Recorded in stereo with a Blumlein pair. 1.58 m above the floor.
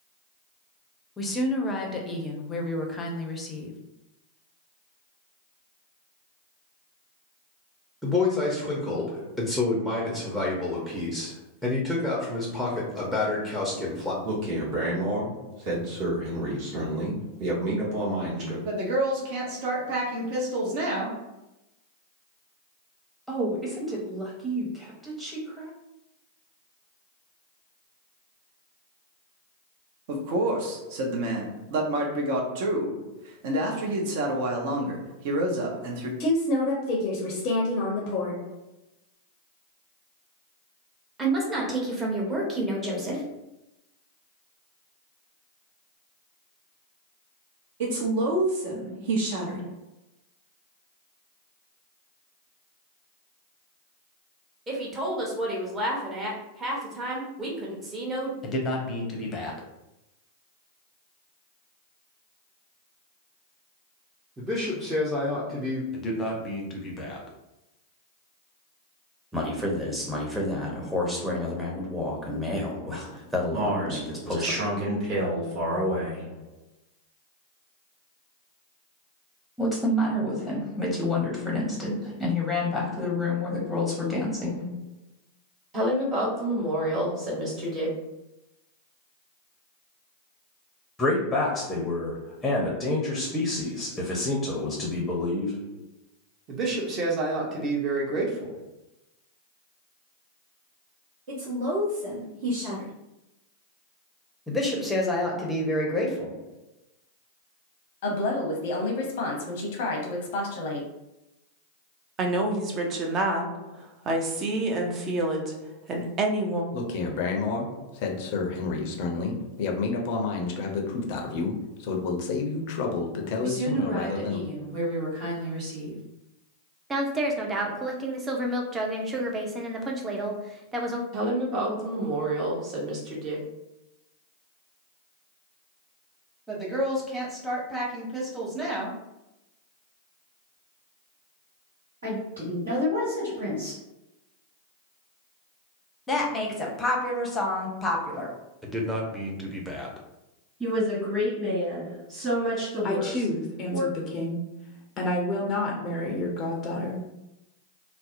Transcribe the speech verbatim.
We soon arrived at Egan, where we were kindly received. The boy's eyes twinkled, and so did mine at so valuable a piece, and he took out from his pocket a battered cowskin flap. "Look here, Barrymore," said Sir Henry sternly. "We have made up our minds to..." "But the girls can't start packing pistols now." "Oh, isn't it lucky you kept it?" she cried. "Of course," said the man. "That might be got too." And after he had sat a while longer, he rose up and threw... Two snowed-up figures were standing on the port. "I must not take you from your work, you know, Joseph." "It's loathsome," he shuddered. "If he told us what he was laughing at, half the time we couldn't see no..." "I did not mean to be bad." "The bishop says I ought to be..." "I did not mean to be bad." "Money for this, money for that, a horse where another man would walk, and mail, well, that'll..." "Mars, this post shrunken pill far away." What's the matter with him? Mitzi wondered for an instant, and he ran back to the room where the girls were dancing. "Tell him about the memorial," said Mister Dick. Great bats they were, and a dangerous species, if Jacinto was to be believed. "The bishop says I ought to be very grateful." "It's loathsome," he shuddered. "The bishop says I ought to be very grateful." A blow was the only response when she tried to expostulate. "I know he's rich in that. I see and feel it, and anyone..." "Look here, Barrymore," said Sir Henry sternly. "We have made up our minds to have the truth out of you, so it will save you trouble to tell us sooner rather than..." We soon arrived at Egan, where we were kindly received. "Downstairs, no doubt, collecting the silver milk jug and sugar basin and the punch ladle that was..." "Tell him about the memorial," said Mister Dick. "But the girls can't start packing pistols now." "I didn't know there was such a prince." "That makes a popular song popular." "I did not mean to be bad." "He was a great man, so much the worse." "I choose," answered the king, "and I will not marry your goddaughter."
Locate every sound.
1.2 s a woman speaking: 15° left, 0.6 m
8.0 s a man speaking: 5° right, 0.7 m
14.2 s a man speaking: 40° right, 1.1 m
18.6 s a woman speaking: 45° right, 0.8 m
23.3 s a woman speaking: 10° right, 1.0 m
30.1 s a man speaking: 50° right, 0.6 m
36.2 s a woman speaking: 40° left, 0.6 m
41.2 s a woman speaking: 20° right, 0.9 m
47.8 s a woman speaking: 55° right, 0.8 m
54.7 s a woman speaking: 25° right, 0.9 m
58.4 s a man speaking: 25° left, 0.7 m
64.4 s a man speaking: 10° right, 0.6 m
65.9 s a man speaking: 20° left, 0.7 m
69.3 s a man speaking: 5° right, 0.8 m
73.5 s a man speaking: 35° right, 1.1 m
79.6 s a woman speaking: straight ahead, 0.8 m
85.7 s a woman speaking: 30° right, 1.3 m
91.0 s a man speaking: 10° left, 0.7 m
96.5 s a man speaking: 30° right, 0.8 m
101.3 s a woman speaking: 50° right, 1.0 m
104.5 s a man speaking: 5° left, 0.7 m
108.0 s a woman speaking: 55° left, 0.6 m
112.2 s a woman speaking: 30° right, 0.6 m
116.7 s a man speaking: 45° left, 0.5 m
123.4 s a woman speaking: 35° right, 1.1 m
126.9 s a woman speaking: 15° right, 0.6 m
131.1 s a woman speaking: 35° right, 0.9 m
136.5 s a woman speaking: 5° right, 0.9 m
142.0 s a woman speaking: 65° right, 1.5 m
146.1 s a woman speaking: 15° left, 0.7 m
148.6 s a man speaking: straight ahead, 0.6 m
150.6 s a woman speaking: 15° right, 1.6 m
152.8 s a woman speaking: 25° left, 0.5 m